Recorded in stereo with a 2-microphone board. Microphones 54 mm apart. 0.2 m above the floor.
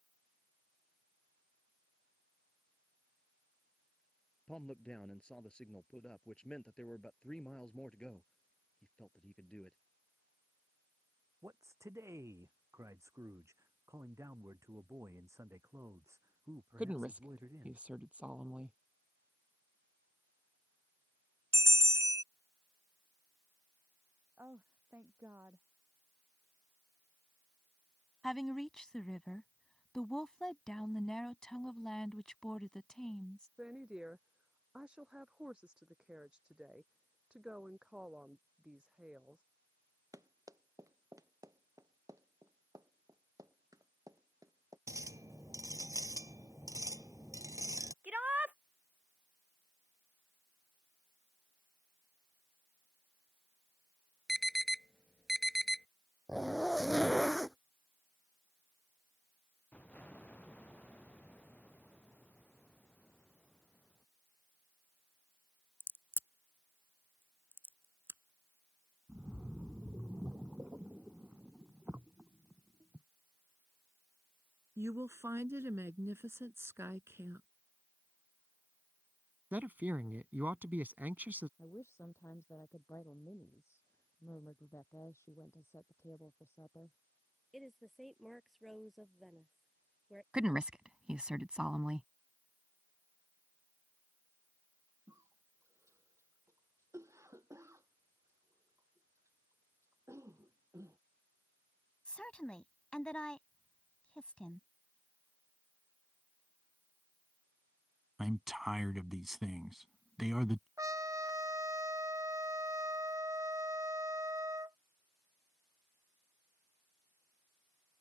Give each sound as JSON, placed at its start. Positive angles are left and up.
{"t": 4.5, "sound": "a man speaking", "side_deg": 15}
{"t": 11.4, "sound": "a man speaking", "side_deg": -60}
{"t": 16.8, "sound": "a woman speaking", "side_deg": -25}
{"t": 21.5, "sound": "a bell", "side_deg": -65}
{"t": 24.4, "sound": "a woman speaking", "side_deg": -45}
{"t": 28.2, "sound": "a woman speaking", "side_deg": 15}
{"t": 33.6, "sound": "a woman speaking", "side_deg": -15}
{"t": 40.1, "sound": "running footsteps", "side_deg": -80}
{"t": 44.9, "sound": "a clink", "side_deg": -75}
{"t": 48.0, "sound": "a shout", "side_deg": -25}
{"t": 54.3, "sound": "an alarm", "side_deg": 5}
{"t": 56.3, "sound": "a zipper", "side_deg": 0}
{"t": 59.7, "sound": "an explosion", "side_deg": 25}
{"t": 65.8, "sound": "a crack", "side_deg": -45}
{"t": 69.1, "sound": "a splash", "side_deg": -30}
{"t": 74.8, "sound": "a woman speaking", "side_deg": -50}
{"t": 79.5, "sound": "a man speaking", "side_deg": -30}
{"t": 81.6, "sound": "a woman speaking", "side_deg": 55}
{"t": 87.5, "sound": "a woman speaking", "side_deg": 0}
{"t": 90.3, "sound": "a woman speaking", "side_deg": -15}
{"t": 95.1, "sound": "a cough", "side_deg": -60}
{"t": 102.0, "sound": "a woman speaking", "side_deg": 20}
{"t": 108.2, "sound": "a man speaking", "side_deg": -5}
{"t": 110.8, "sound": "a trumpet", "side_deg": -75}